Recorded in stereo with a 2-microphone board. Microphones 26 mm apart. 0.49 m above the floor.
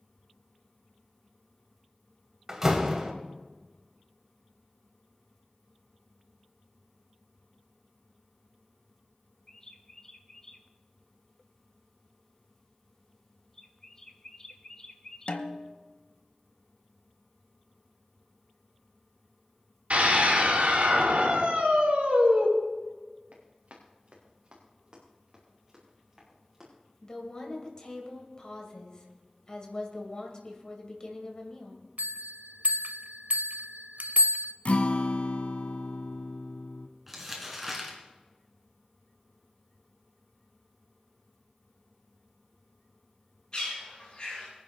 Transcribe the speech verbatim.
The one at the table pauses, as was the wont before the beginning of a meal.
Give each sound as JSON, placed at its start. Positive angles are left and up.
{"t": 2.5, "sound": "a door slam", "side_deg": -20, "distance_m": 1.6}
{"t": 9.5, "sound": "a bird", "side_deg": 20, "distance_m": 0.8}
{"t": 15.3, "sound": "a snare drum", "side_deg": 55, "distance_m": 0.8}
{"t": 19.9, "sound": "a scream", "side_deg": -65, "distance_m": 5.5}
{"t": 23.3, "sound": "running footsteps", "side_deg": -65, "distance_m": 3.5}
{"t": 27.0, "sound": "a woman speaking", "side_deg": 30, "distance_m": 2.0}
{"t": 32.0, "sound": "a bell", "side_deg": -75, "distance_m": 0.6}
{"t": 34.6, "sound": "a guitar", "side_deg": 60, "distance_m": 0.7}
{"t": 37.1, "sound": "crumpling", "side_deg": -5, "distance_m": 3.0}
{"t": 43.5, "sound": "a bird", "side_deg": 40, "distance_m": 6.5}